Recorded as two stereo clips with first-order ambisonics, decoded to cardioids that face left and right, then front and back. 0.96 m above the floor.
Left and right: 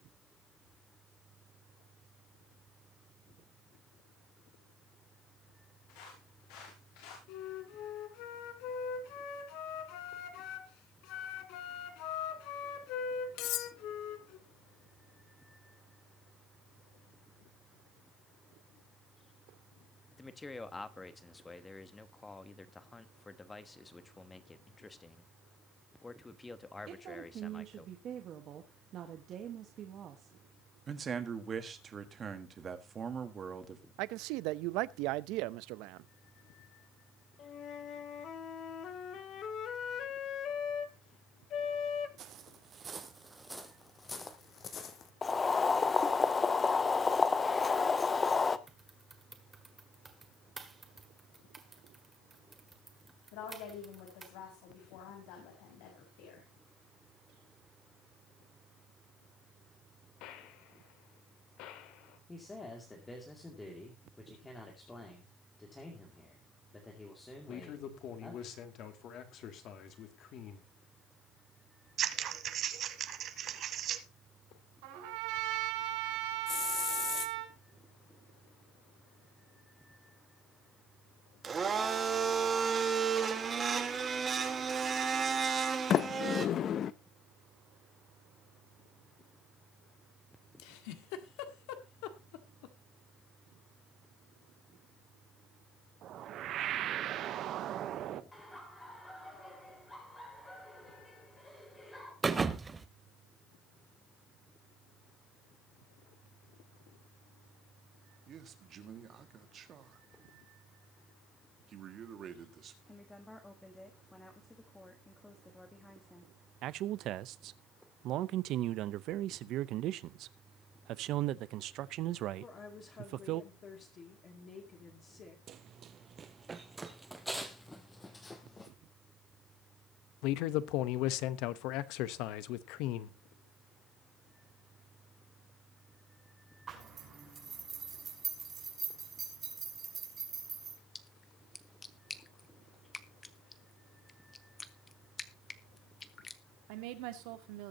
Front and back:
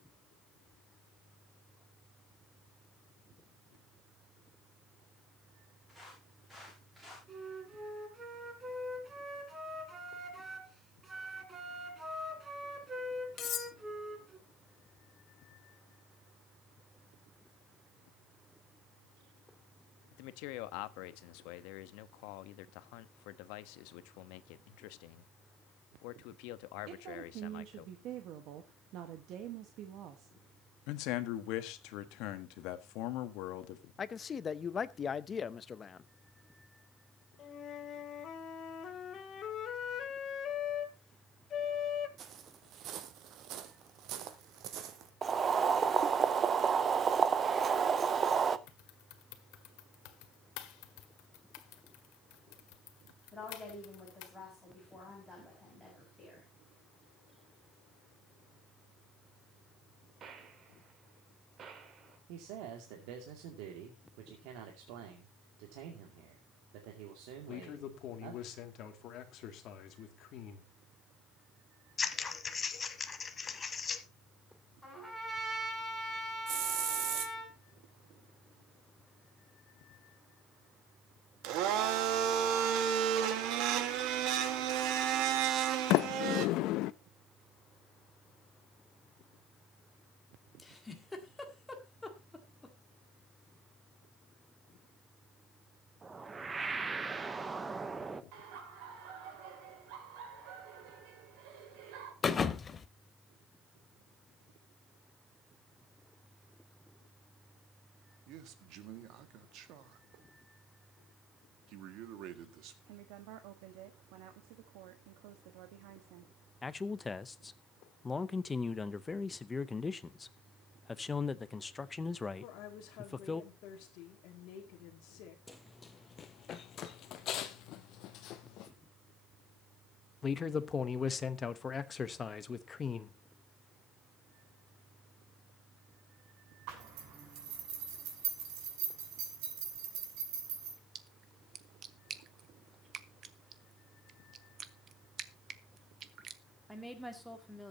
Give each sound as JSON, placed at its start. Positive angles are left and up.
{"t": 5.9, "sound": "footsteps", "azimuth_deg": 95, "distance_m": 9.5}
{"t": 7.3, "sound": "a flute", "azimuth_deg": 105, "distance_m": 2.0}
{"t": 13.4, "sound": "cutlery clinking", "azimuth_deg": 55, "distance_m": 0.6}
{"t": 20.1, "sound": "a man speaking", "azimuth_deg": 10, "distance_m": 1.0}
{"t": 26.9, "sound": "a woman speaking", "azimuth_deg": -140, "distance_m": 1.3}
{"t": 30.9, "sound": "a man speaking", "azimuth_deg": -25, "distance_m": 1.4}
{"t": 34.0, "sound": "a man speaking", "azimuth_deg": -70, "distance_m": 0.6}
{"t": 37.4, "sound": "a flute", "azimuth_deg": 50, "distance_m": 1.2}
{"t": 42.2, "sound": "footsteps", "azimuth_deg": -130, "distance_m": 1.5}
{"t": 45.2, "sound": "boiling", "azimuth_deg": 145, "distance_m": 0.6}
{"t": 48.7, "sound": "typing on a keyboard", "azimuth_deg": -15, "distance_m": 1.7}
{"t": 53.3, "sound": "a woman speaking", "azimuth_deg": 85, "distance_m": 5.5}
{"t": 60.2, "sound": "a gunshot", "azimuth_deg": 120, "distance_m": 1.7}
{"t": 62.3, "sound": "a man speaking", "azimuth_deg": 170, "distance_m": 2.0}
{"t": 67.5, "sound": "a man speaking", "azimuth_deg": 45, "distance_m": 2.0}
{"t": 72.0, "sound": "scissors", "azimuth_deg": -60, "distance_m": 1.0}
{"t": 74.8, "sound": "a trumpet", "azimuth_deg": -90, "distance_m": 6.5}
{"t": 76.5, "sound": "a hiss", "azimuth_deg": 150, "distance_m": 1.8}
{"t": 81.4, "sound": "a blender", "azimuth_deg": -155, "distance_m": 1.5}
{"t": 85.9, "sound": "a sliding door", "azimuth_deg": 35, "distance_m": 0.5}
{"t": 90.6, "sound": "a giggle", "azimuth_deg": 85, "distance_m": 1.7}
{"t": 96.0, "sound": "a whoosh", "azimuth_deg": -110, "distance_m": 0.8}
{"t": 98.3, "sound": "laughter", "azimuth_deg": 170, "distance_m": 4.5}
{"t": 102.2, "sound": "a thud", "azimuth_deg": -40, "distance_m": 0.7}
{"t": 108.3, "sound": "a man speaking", "azimuth_deg": -145, "distance_m": 1.8}
{"t": 112.9, "sound": "a woman speaking", "azimuth_deg": 175, "distance_m": 1.3}
{"t": 116.6, "sound": "a man speaking", "azimuth_deg": -75, "distance_m": 0.6}
{"t": 122.4, "sound": "a woman speaking", "azimuth_deg": 30, "distance_m": 2.0}
{"t": 125.5, "sound": "running footsteps", "azimuth_deg": -80, "distance_m": 1.1}
{"t": 130.2, "sound": "a man speaking", "azimuth_deg": 70, "distance_m": 0.9}
{"t": 136.7, "sound": "a zipper", "azimuth_deg": -160, "distance_m": 6.0}
{"t": 140.9, "sound": "a splash", "azimuth_deg": 155, "distance_m": 0.8}
{"t": 146.7, "sound": "a woman speaking", "azimuth_deg": -90, "distance_m": 1.9}